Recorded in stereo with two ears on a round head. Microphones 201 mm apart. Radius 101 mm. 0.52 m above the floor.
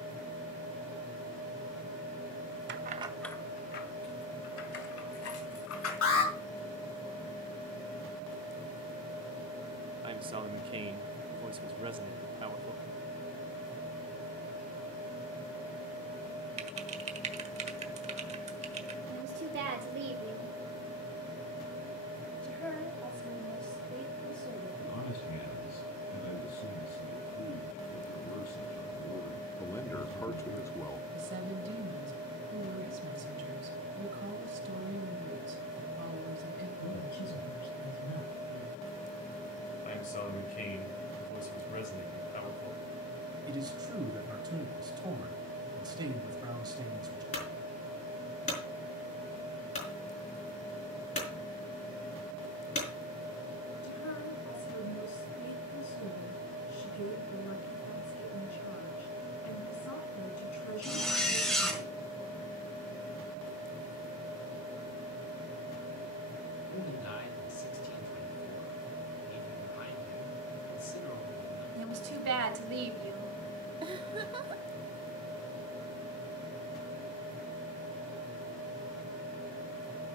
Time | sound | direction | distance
2.7 | keys jangling | 50° right (ahead or behind) | 0.8 m
6.0 | an alarm | 60° left (ahead or behind) | 6 m
10.0 | a man speaking | 20° right (ahead or behind) | 0.7 m
16.6 | typing on a keyboard | 30° right (ahead or behind) | 1.4 m
19.1 | a woman speaking | 50° right (ahead or behind) | 1.4 m
22.4 | a woman speaking | 5° left (ahead or behind) | 2.5 m
24.8 | a man speaking | 70° left (ahead or behind) | 6 m
29.6 | a man speaking | 10° left (ahead or behind) | 0.8 m
31.1 | a woman speaking | 50° right (ahead or behind) | 3 m
36.8 | a man speaking | 80° left | 9 m
39.9 | a man speaking | 35° left (ahead or behind) | 2 m
43.5 | a man speaking | 20° right (ahead or behind) | 3 m
47.3 | a clunk | 30° left (ahead or behind) | 4.5 m
53.8 | a woman speaking | 75° left (ahead or behind) | 6.5 m
60.8 | a zipper | 5° left (ahead or behind) | 4.5 m
66.7 | a man speaking | 75° left (ahead or behind) | 6.5 m
71.8 | a woman speaking | 75° right (ahead or behind) | 2.5 m
73.8 | a giggle | 20° right (ahead or behind) | 0.8 m